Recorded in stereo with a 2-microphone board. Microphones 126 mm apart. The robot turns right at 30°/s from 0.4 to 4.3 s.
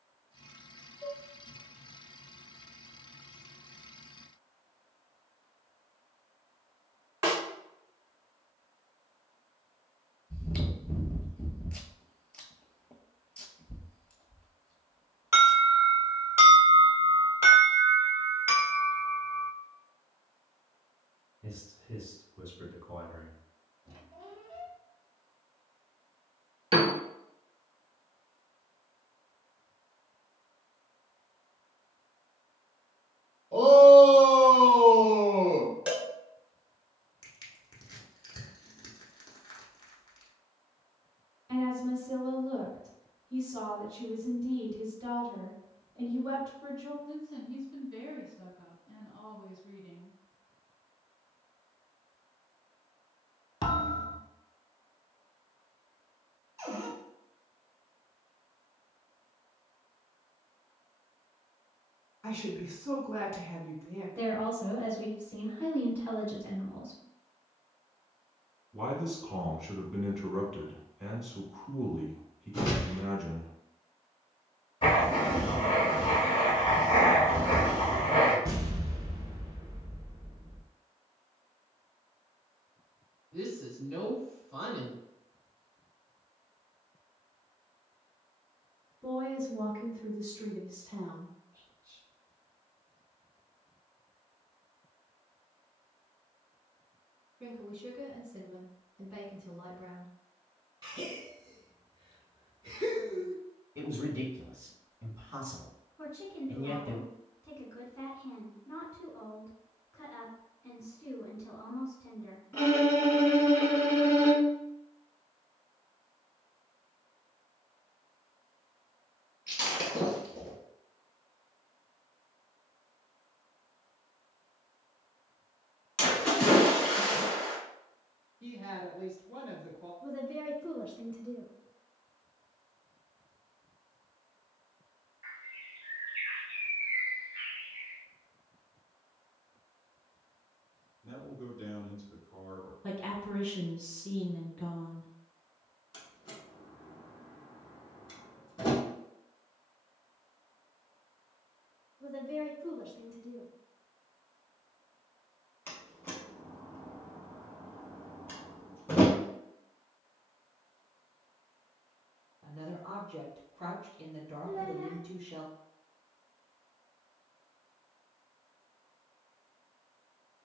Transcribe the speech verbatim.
Hist, hist, whispered the choir. Oh! And as Messala looked, he saw that she was indeed his daughter, and he wept for joy. Listen, he's been very stuck up and always reading. I should be so glad to have you there. They're also, as we've seen, highly intelligent animals. Why this calm should have been interrupted, and so cruelly, he can't imagine. This is no funnin'. Boy is walking through the street of his town. Sprinkle with sugar and cinnamon, and bake until light brown. It was ridiculous. Impossible. For chicken and yet the... take a good fat hen, not too old, cut up, and stew until almost tender. He had at least one of the qual- It was a very foolish thing to do. Now we'll go down into the car or... Like apparitions seen and gone. It was a very foolish thing to do. Another object crouched in the dark of the lean-to shelter.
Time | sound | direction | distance
1.0 | dishes clattering | 10° left (ahead or behind) | 1.1 m
7.2 | a snare drum | 25° right (ahead or behind) | 1.7 m
10.3 | chewing | 10° left (ahead or behind) | 0.6 m
15.3 | an alarm | 20° right (ahead or behind) | 1.4 m
21.4 | a man speaking | 25° right (ahead or behind) | 1.1 m
23.9 | a squeak | 35° right (ahead or behind) | 1.0 m
26.7 | a piano | 50° right (ahead or behind) | 0.8 m
33.5 | a shout | 35° left (ahead or behind) | 1.5 m
35.9 | a cowbell | 10° right (ahead or behind) | 0.5 m
37.2 | crushing | 40° left (ahead or behind) | 0.8 m
41.5 | a woman speaking | 35° right (ahead or behind) | 1.3 m
47.1 | a woman speaking | 35° left (ahead or behind) | 1.9 m
53.6 | a thud | 40° left (ahead or behind) | 0.6 m
56.6 | a cupboard door | 25° right (ahead or behind) | 1.0 m
62.2 | a woman speaking | 20° left (ahead or behind) | 1.8 m
64.2 | a woman speaking | 20° left (ahead or behind) | 1.5 m
68.7 | a man speaking | centre (ahead or behind) | 1.1 m
72.5 | a whoosh | 30° left (ahead or behind) | 1.7 m
74.8 | writing | 45° left (ahead or behind) | 1.1 m
78.5 | an explosion | 35° right (ahead or behind) | 0.6 m
83.3 | a woman speaking | 5° right (ahead or behind) | 1.6 m
89.0 | a woman speaking | 15° right (ahead or behind) | 1.7 m
91.5 | whispering | 25° right (ahead or behind) | 1.2 m
97.4 | a woman speaking | centre (ahead or behind) | 1.2 m
100.8 | a gasp | 35° right (ahead or behind) | 1.4 m
103.8 | a man speaking | 25° right (ahead or behind) | 1.1 m
106.0 | a woman speaking | 25° left (ahead or behind) | 1.3 m
112.5 | a violin | 20° left (ahead or behind) | 1.7 m
119.5 | breaking glass | 15° right (ahead or behind) | 1.4 m
126.0 | a splash | 5° left (ahead or behind) | 1.6 m
128.4 | a woman speaking | 15° right (ahead or behind) | 1.7 m
130.0 | a woman speaking | 10° left (ahead or behind) | 1.4 m
135.2 | a bird | 25° right (ahead or behind) | 1.3 m
141.0 | a man speaking | 25° left (ahead or behind) | 1.2 m
142.8 | a woman speaking | 15° left (ahead or behind) | 1.3 m
145.9 | a door slam | 40° left (ahead or behind) | 0.9 m
152.0 | a woman speaking | 30° right (ahead or behind) | 1.2 m
155.7 | a door slam | 15° left (ahead or behind) | 0.7 m
162.4 | a woman speaking | 40° right (ahead or behind) | 1.2 m
164.4 | a child speaking | 25° right (ahead or behind) | 1.1 m